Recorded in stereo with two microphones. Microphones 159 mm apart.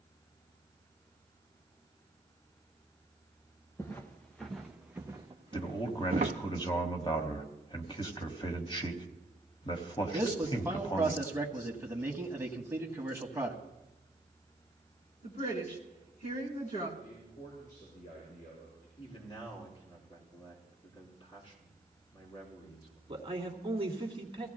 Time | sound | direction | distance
3.8 | footsteps | 15° left (ahead or behind) | 1.7 m
5.5 | a man speaking | 30° left (ahead or behind) | 1.4 m
10.1 | a man speaking | 15° right (ahead or behind) | 1.7 m
15.2 | a woman speaking | 50° left (ahead or behind) | 3.5 m
17.0 | a man speaking | 60° left (ahead or behind) | 6.5 m
19.0 | a man speaking | 30° left (ahead or behind) | 5.5 m
23.1 | a man speaking | 30° right (ahead or behind) | 2.5 m